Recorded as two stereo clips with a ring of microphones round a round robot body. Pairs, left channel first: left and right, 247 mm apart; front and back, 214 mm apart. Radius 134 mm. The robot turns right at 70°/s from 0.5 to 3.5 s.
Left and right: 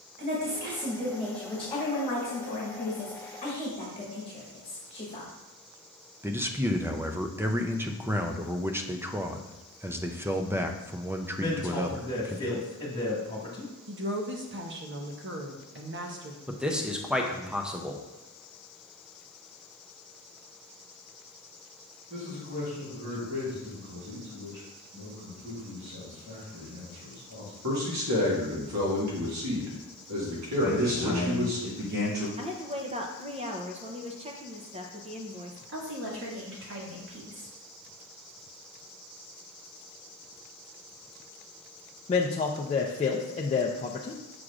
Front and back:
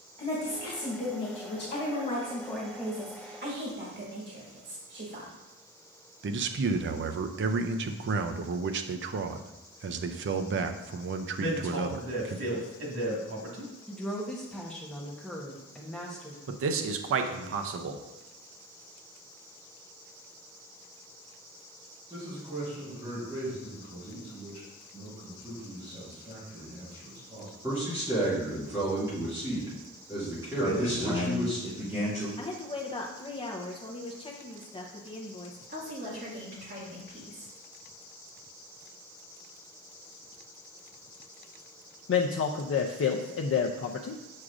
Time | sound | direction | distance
0.2 | a woman speaking | 55° right | 1.4 m
6.2 | a man speaking | 170° right | 0.5 m
11.4 | a man speaking | 165° left | 1.9 m
13.9 | a woman speaking | 85° right | 1.0 m
16.5 | a man speaking | 175° right | 0.6 m
22.1 | a man speaking | 105° right | 3.5 m
27.6 | a man speaking | 100° right | 2 m
30.6 | a man speaking | 105° right | 2 m
32.4 | a woman speaking | 45° right | 0.7 m
35.7 | a woman speaking | 130° right | 2 m
42.1 | a man speaking | 25° left | 0.5 m